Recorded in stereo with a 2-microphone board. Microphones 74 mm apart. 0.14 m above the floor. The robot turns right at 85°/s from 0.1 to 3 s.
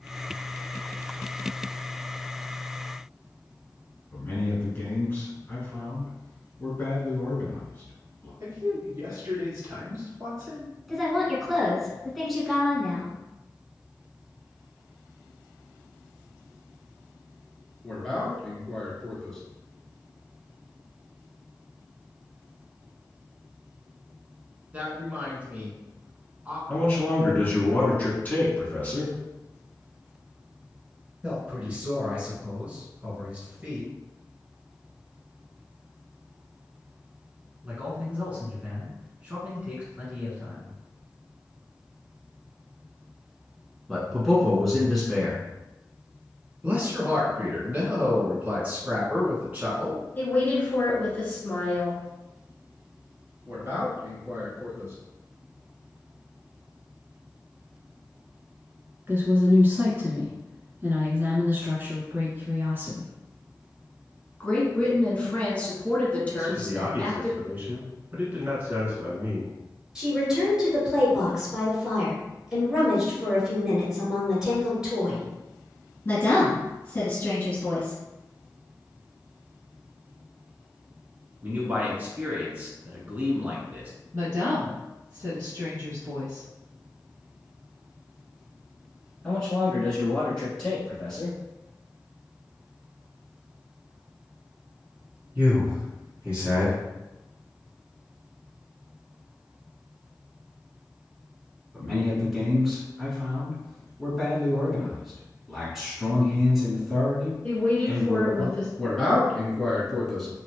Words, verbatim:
But many of the games I found were badly organized. Like in yesterday's Times, Watson? Because I want your clothes, the things you've got on now. What about? Inquired Porthos. That reminds me. I- How much longer does your water trip take, Professor? Felt pretty sore, I suppose, over his feet. Like all things else in Japan, shortening takes plenty of time. But Popopo was in despair. Bless your heart, Peter. No, replied Scrapper with a chuckle. He waited for it with a smile. What about? Inquired Porthos. This was a new sight to me, and I examined the structure with great curiosity. Great Britain and France supported the Turks. This was the obvious after... explanation, but it did not satisfy me. She returned to the play box by the fire and rummaged for a few minutes among the tangled toys. Madame, said a stranger's voice. We knew by experience that a gleam like this. Madame, said a stranger's voice. How much longer does your water trip take, Professor? You, he said. But many of the games I found were badly organized, lacked strong hands and authority. He waited for it with a... What about? Inquired Porthos.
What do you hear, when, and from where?
4.1 s a man speaking: 30° left (ahead or behind), 1.6 m
8.4 s a man speaking: 50° right (ahead or behind), 1.6 m
10.9 s a woman speaking: centre (ahead or behind), 1.1 m
17.8 s a man speaking: 5° left (ahead or behind), 1.5 m
24.7 s a woman speaking: 20° right (ahead or behind), 1.1 m
26.7 s a man speaking: 25° left (ahead or behind), 1.2 m
31.2 s a man speaking: 20° right (ahead or behind), 1.5 m
37.6 s a man speaking: 20° right (ahead or behind), 1.1 m
43.9 s a man speaking: centre (ahead or behind), 1.1 m
46.6 s a man speaking: 25° right (ahead or behind), 1.4 m
50.1 s a woman speaking: 25° left (ahead or behind), 1.9 m
53.5 s a man speaking: 40° right (ahead or behind), 1.8 m
59.1 s a woman speaking: 30° right (ahead or behind), 1.4 m
64.4 s a woman speaking: 20° left (ahead or behind), 1.0 m
66.3 s a man speaking: 25° right (ahead or behind), 1.3 m
70.0 s a woman speaking: 10° right (ahead or behind), 1.6 m
76.0 s a woman speaking: 30° left (ahead or behind), 1.9 m
81.4 s a man speaking: 25° right (ahead or behind), 1.1 m
84.1 s a woman speaking: 40° right (ahead or behind), 1.5 m
89.2 s a man speaking: 10° left (ahead or behind), 1.3 m
95.3 s a man speaking: 25° right (ahead or behind), 1.4 m
101.7 s a man speaking: 5° right (ahead or behind), 1.2 m
107.4 s a woman speaking: 25° left (ahead or behind), 1.5 m
108.8 s a man speaking: centre (ahead or behind), 1.5 m